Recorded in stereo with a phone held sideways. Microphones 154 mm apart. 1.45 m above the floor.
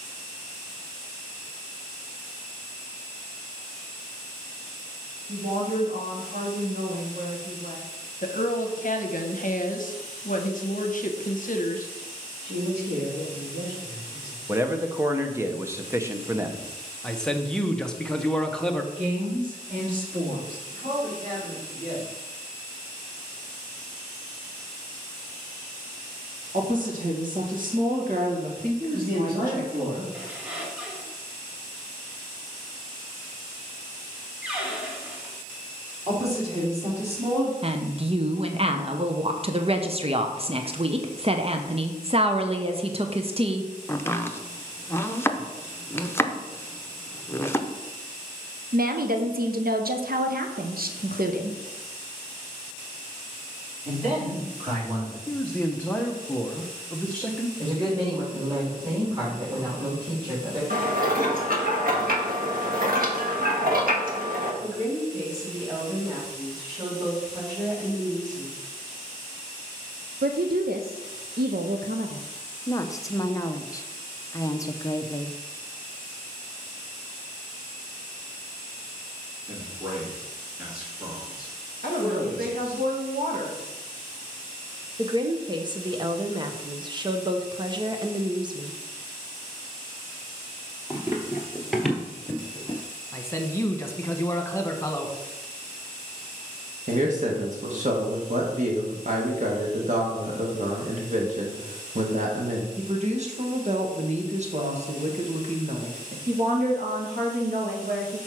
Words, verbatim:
He wandered on, hardly knowing where he went. The Earl of Cadogan has what his lordship considers. Whatever the coroner did was sufficient for them. I send you just because you are a clever... Games and sports. Call the cabinet together. Opposite him sat a small girl in a pink white floor. Opposite him sat a small... And you and Anna will walk to the registry office next week, said Anthony, sourly as he took his tea. Mammy doesn't seem to know just how it happened, she concluded. And then, cried one of them, here's the entire floor of the second... There's a good many where we learn the same part of it without no teacher, but they're... The grim face of the elder Matthews showed both pleasure and amusement. For if you do this, evil will come of it. Not to my knowledge, I answered gravely. And brave, asked Franz. I don't know if they have boiling water. The grim face of the elder Matthews showed both pleasure and amusement. I send you just because you are a clever fellow. Your sentence will show with what view I regarded the dogma of non-intervention when that meant. He produced from a belt beneath his blouse a wicked-looking knife. He wandered on, hardly knowing where he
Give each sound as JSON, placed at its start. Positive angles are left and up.
{"t": 5.3, "sound": "a woman speaking", "side_deg": -65, "distance_m": 2.5}
{"t": 8.2, "sound": "a woman speaking", "side_deg": 60, "distance_m": 0.9}
{"t": 12.4, "sound": "a man speaking", "side_deg": -85, "distance_m": 3.0}
{"t": 14.5, "sound": "a man speaking", "side_deg": -15, "distance_m": 0.8}
{"t": 17.0, "sound": "a man speaking", "side_deg": 5, "distance_m": 0.9}
{"t": 18.9, "sound": "a woman speaking", "side_deg": -60, "distance_m": 2.5}
{"t": 20.7, "sound": "a man speaking", "side_deg": -45, "distance_m": 3.5}
{"t": 26.5, "sound": "a woman speaking", "side_deg": -60, "distance_m": 2.0}
{"t": 28.8, "sound": "a man speaking", "side_deg": -60, "distance_m": 2.5}
{"t": 30.1, "sound": "a squeak", "side_deg": -10, "distance_m": 2.0}
{"t": 36.1, "sound": "a woman speaking", "side_deg": -45, "distance_m": 2.5}
{"t": 37.6, "sound": "a woman speaking", "side_deg": -40, "distance_m": 0.6}
{"t": 43.9, "sound": "chopping", "side_deg": 15, "distance_m": 0.6}
{"t": 48.7, "sound": "a woman speaking", "side_deg": -70, "distance_m": 0.9}
{"t": 53.9, "sound": "a man speaking", "side_deg": -55, "distance_m": 3.5}
{"t": 55.3, "sound": "a man speaking", "side_deg": 10, "distance_m": 0.8}
{"t": 57.6, "sound": "a man speaking", "side_deg": -30, "distance_m": 3.0}
{"t": 60.7, "sound": "dishes clattering", "side_deg": -65, "distance_m": 1.4}
{"t": 64.6, "sound": "a woman speaking", "side_deg": -25, "distance_m": 3.5}
{"t": 70.2, "sound": "a woman speaking", "side_deg": -80, "distance_m": 0.6}
{"t": 72.7, "sound": "a woman speaking", "side_deg": 20, "distance_m": 0.7}
{"t": 79.5, "sound": "a man speaking", "side_deg": -35, "distance_m": 1.8}
{"t": 81.8, "sound": "a woman speaking", "side_deg": -85, "distance_m": 1.8}
{"t": 85.0, "sound": "a woman speaking", "side_deg": -30, "distance_m": 0.9}
{"t": 90.9, "sound": "running footsteps", "side_deg": -20, "distance_m": 1.5}
{"t": 93.1, "sound": "a man speaking", "side_deg": 15, "distance_m": 1.0}
{"t": 96.9, "sound": "a man speaking", "side_deg": -55, "distance_m": 1.2}
{"t": 102.8, "sound": "a woman speaking", "side_deg": -45, "distance_m": 1.3}
{"t": 106.3, "sound": "a woman speaking", "side_deg": -75, "distance_m": 1.8}